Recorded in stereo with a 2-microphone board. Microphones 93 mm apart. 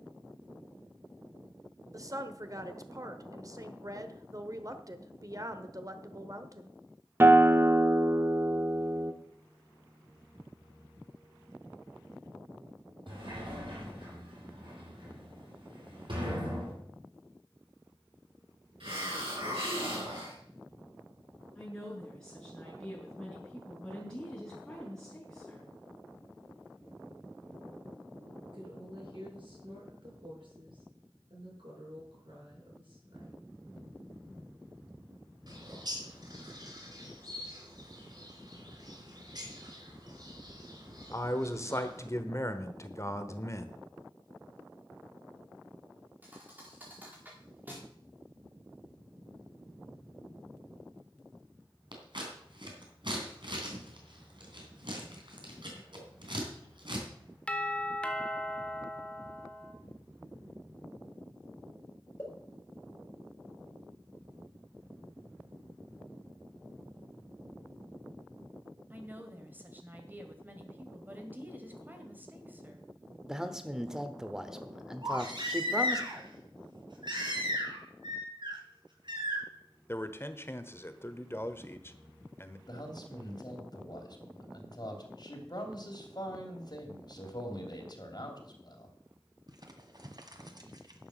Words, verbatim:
The sun forgot its part and sank red, though reluctant, beyond the delectable mountain. I know there is such an idea with many people, but indeed it is quite a mistake, sir. You could only hear the snort of the horses and the guttural cry of the snipe. I was a sight to give merriment to gods and men. Such an idea with many people, but indeed it is quite a mistake, sir. The huntsman thanked the wise woman and thought she promised. There were ten chances at thirty dollars each, and the huntsman thanked the wise woman and thought she promises fine things if only they turn out as well.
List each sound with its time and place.
1.9 s a woman speaking: 40° right (ahead or behind), 1.0 m
7.2 s a guitar: 25° right (ahead or behind), 0.7 m
13.1 s a sliding door: 70° right (ahead or behind), 8 m
18.8 s a hiss: 80° right, 5.5 m
21.6 s a woman speaking: 10° left (ahead or behind), 5 m
28.5 s a woman speaking: 65° right (ahead or behind), 8 m
35.5 s a bird: 55° right (ahead or behind), 4 m
41.1 s a man speaking: 35° left (ahead or behind), 1.0 m
46.2 s a thud: 20° right (ahead or behind), 5 m
51.9 s scissors: 60° right (ahead or behind), 3 m
57.5 s a doorbell: 15° left (ahead or behind), 1.2 m
62.2 s a pop: 25° left (ahead or behind), 5.5 m
68.9 s a woman speaking: 20° right (ahead or behind), 2 m
73.3 s a man speaking: 5° right (ahead or behind), 1.1 m
75.0 s a baby crying: 60° right (ahead or behind), 6 m
79.9 s a man speaking: 30° left (ahead or behind), 1.0 m
82.7 s a man speaking: 55° left (ahead or behind), 2.5 m
89.5 s crumpling: 50° right (ahead or behind), 1.5 m